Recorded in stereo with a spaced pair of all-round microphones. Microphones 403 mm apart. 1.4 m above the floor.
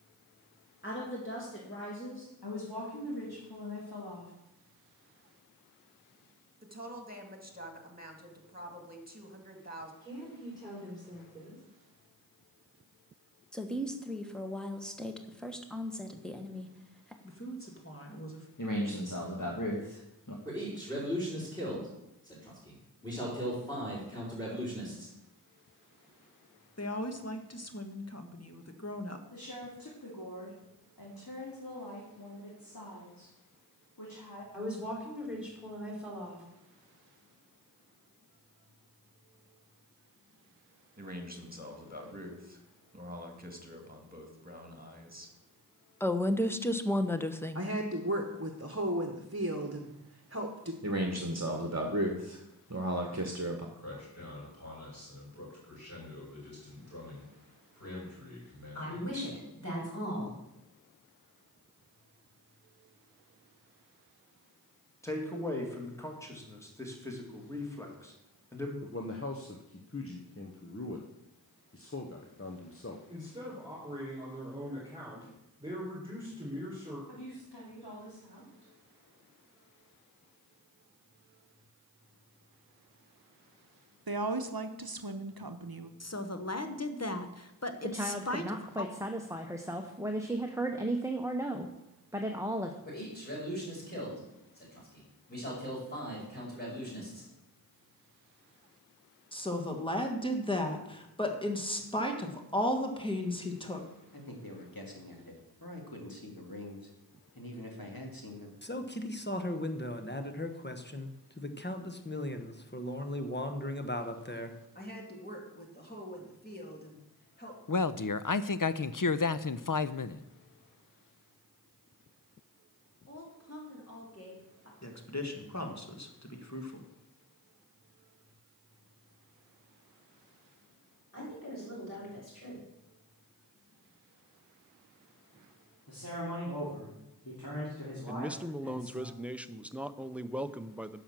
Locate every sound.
0.8 s a woman speaking: 30° left (ahead or behind), 2 m
2.4 s a woman speaking: 70° left (ahead or behind), 2 m
6.6 s a woman speaking: 20° right (ahead or behind), 2 m
10.0 s a woman speaking: 10° left (ahead or behind), 4.5 m
13.5 s a woman speaking: centre (ahead or behind), 1.3 m
17.2 s a woman speaking: 30° left (ahead or behind), 2 m
18.6 s a man speaking: 50° left (ahead or behind), 1.5 m
20.4 s a man speaking: 15° left (ahead or behind), 5 m
26.8 s a woman speaking: 40° left (ahead or behind), 1.2 m
29.3 s a woman speaking: 60° left (ahead or behind), 2.5 m
34.5 s a woman speaking: 5° right (ahead or behind), 3.5 m
41.0 s a man speaking: 20° right (ahead or behind), 2 m
46.0 s a woman speaking: 5° left (ahead or behind), 0.8 m
47.5 s a woman speaking: 35° right (ahead or behind), 1.1 m
50.8 s a man speaking: 40° right (ahead or behind), 1.1 m
53.8 s a man speaking: 40° left (ahead or behind), 6.5 m
58.8 s a woman speaking: 45° left (ahead or behind), 6 m
65.0 s a man speaking: 5° left (ahead or behind), 2 m
68.8 s a man speaking: 35° left (ahead or behind), 0.9 m
73.1 s a man speaking: 10° right (ahead or behind), 4.5 m
77.1 s a woman speaking: 90° left, 3.5 m
84.1 s a woman speaking: 60° right (ahead or behind), 0.8 m
86.0 s a woman speaking: 40° left (ahead or behind), 1.0 m
87.8 s a woman speaking: 10° right (ahead or behind), 0.8 m
92.8 s a man speaking: 25° left (ahead or behind), 5.5 m
99.3 s a woman speaking: 15° left (ahead or behind), 1.6 m
104.1 s a man speaking: 60° left (ahead or behind), 2.5 m
108.6 s a man speaking: 25° left (ahead or behind), 1.0 m
114.8 s a woman speaking: 25° left (ahead or behind), 2.5 m
117.7 s a man speaking: 55° left (ahead or behind), 0.6 m
123.1 s a woman speaking: 35° left (ahead or behind), 3 m
124.8 s a man speaking: 45° left (ahead or behind), 1.6 m
131.1 s a woman speaking: 40° left (ahead or behind), 6.5 m
135.9 s a man speaking: 60° left (ahead or behind), 2.5 m
138.1 s a man speaking: 5° right (ahead or behind), 0.6 m